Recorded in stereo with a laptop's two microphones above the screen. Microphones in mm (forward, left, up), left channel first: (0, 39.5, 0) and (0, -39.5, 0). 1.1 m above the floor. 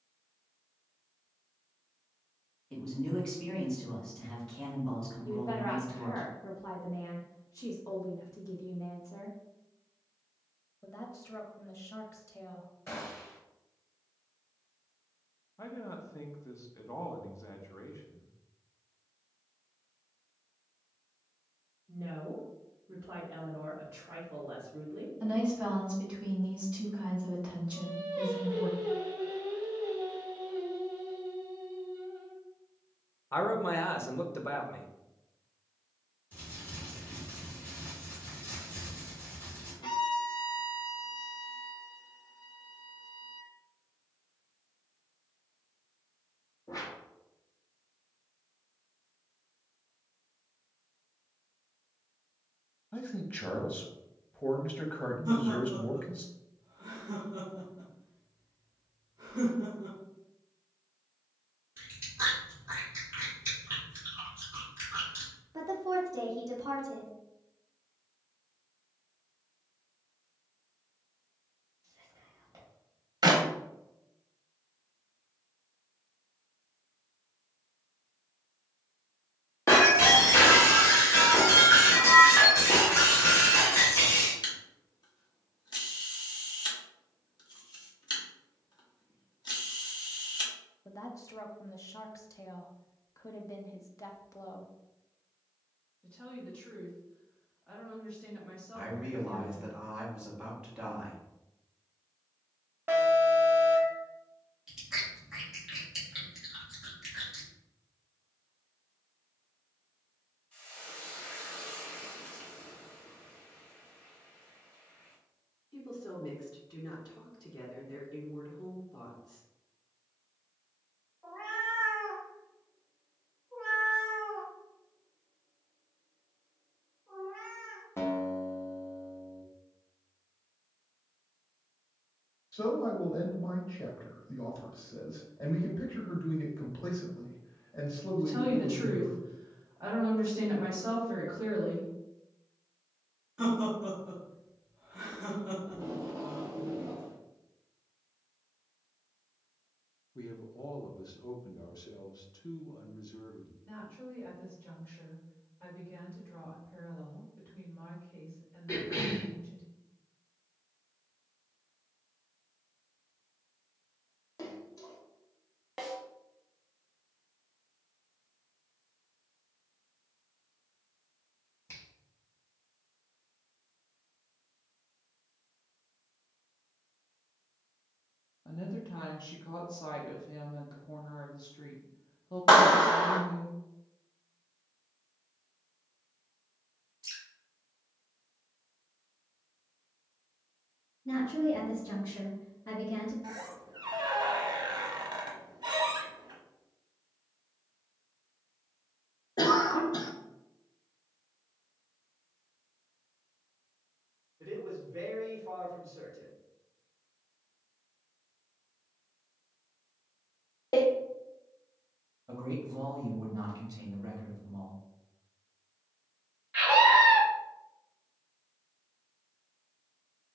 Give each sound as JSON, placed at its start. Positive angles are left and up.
{"t": 2.7, "sound": "a man speaking", "side_deg": 10, "distance_m": 1.5}
{"t": 5.2, "sound": "a woman speaking", "side_deg": 50, "distance_m": 0.8}
{"t": 10.8, "sound": "a woman speaking", "side_deg": 40, "distance_m": 1.1}
{"t": 12.9, "sound": "a gunshot", "side_deg": 35, "distance_m": 1.2}
{"t": 15.6, "sound": "a man speaking", "side_deg": 45, "distance_m": 0.6}
{"t": 21.9, "sound": "a woman speaking", "side_deg": -35, "distance_m": 1.7}
{"t": 25.2, "sound": "a woman speaking", "side_deg": -15, "distance_m": 1.2}
{"t": 27.7, "sound": "singing", "side_deg": -25, "distance_m": 2.0}
{"t": 33.3, "sound": "a man speaking", "side_deg": 35, "distance_m": 0.7}
{"t": 36.3, "sound": "crumpling", "side_deg": 25, "distance_m": 1.7}
{"t": 39.8, "sound": "a violin", "side_deg": 80, "distance_m": 0.6}
{"t": 46.7, "sound": "a whoosh", "side_deg": 50, "distance_m": 0.6}
{"t": 52.9, "sound": "a man speaking", "side_deg": 20, "distance_m": 0.8}
{"t": 55.2, "sound": "laughter", "side_deg": -60, "distance_m": 0.9}
{"t": 61.8, "sound": "chewing", "side_deg": -35, "distance_m": 1.6}
{"t": 65.5, "sound": "a woman speaking", "side_deg": -55, "distance_m": 0.6}
{"t": 71.8, "sound": "whispering", "side_deg": -55, "distance_m": 1.2}
{"t": 73.2, "sound": "a clap", "side_deg": -70, "distance_m": 0.6}
{"t": 79.7, "sound": "breaking glass", "side_deg": 40, "distance_m": 0.8}
{"t": 84.4, "sound": "a camera shutter", "side_deg": 70, "distance_m": 1.0}
{"t": 90.8, "sound": "a woman speaking", "side_deg": 45, "distance_m": 0.5}
{"t": 96.0, "sound": "a woman speaking", "side_deg": 15, "distance_m": 1.3}
{"t": 98.7, "sound": "a man speaking", "side_deg": -10, "distance_m": 1.0}
{"t": 102.9, "sound": "an alarm", "side_deg": -30, "distance_m": 0.8}
{"t": 104.7, "sound": "chewing", "side_deg": -5, "distance_m": 1.1}
{"t": 110.5, "sound": "frying", "side_deg": 20, "distance_m": 1.0}
{"t": 115.7, "sound": "a woman speaking", "side_deg": 70, "distance_m": 1.6}
{"t": 121.2, "sound": "a cat meowing", "side_deg": 15, "distance_m": 1.1}
{"t": 128.0, "sound": "a guitar", "side_deg": 35, "distance_m": 0.7}
{"t": 132.5, "sound": "a man speaking", "side_deg": 55, "distance_m": 1.7}
{"t": 138.2, "sound": "a woman speaking", "side_deg": -45, "distance_m": 1.5}
{"t": 143.4, "sound": "laughter", "side_deg": -10, "distance_m": 1.9}
{"t": 145.7, "sound": "tape being pulled", "side_deg": -45, "distance_m": 1.0}
{"t": 150.2, "sound": "a man speaking", "side_deg": 65, "distance_m": 0.6}
{"t": 153.6, "sound": "a woman speaking", "side_deg": 25, "distance_m": 2.0}
{"t": 158.7, "sound": "a cough", "side_deg": 40, "distance_m": 0.9}
{"t": 164.4, "sound": "a splash", "side_deg": 50, "distance_m": 0.6}
{"t": 165.8, "sound": "a snare drum", "side_deg": -5, "distance_m": 0.6}
{"t": 171.7, "sound": "a finger snap", "side_deg": 35, "distance_m": 0.7}
{"t": 178.4, "sound": "a woman speaking", "side_deg": 70, "distance_m": 0.6}
{"t": 182.5, "sound": "a clap", "side_deg": 75, "distance_m": 1.0}
{"t": 187.0, "sound": "dripping", "side_deg": -60, "distance_m": 1.7}
{"t": 191.1, "sound": "a woman speaking", "side_deg": 55, "distance_m": 1.3}
{"t": 193.2, "sound": "a squeak", "side_deg": -70, "distance_m": 0.7}
{"t": 199.4, "sound": "a cough", "side_deg": 65, "distance_m": 0.5}
{"t": 204.4, "sound": "a man speaking", "side_deg": -40, "distance_m": 1.2}
{"t": 210.7, "sound": "a door slam", "side_deg": 60, "distance_m": 0.5}
{"t": 212.3, "sound": "a man speaking", "side_deg": -60, "distance_m": 1.1}
{"t": 216.5, "sound": "a scream", "side_deg": -25, "distance_m": 1.6}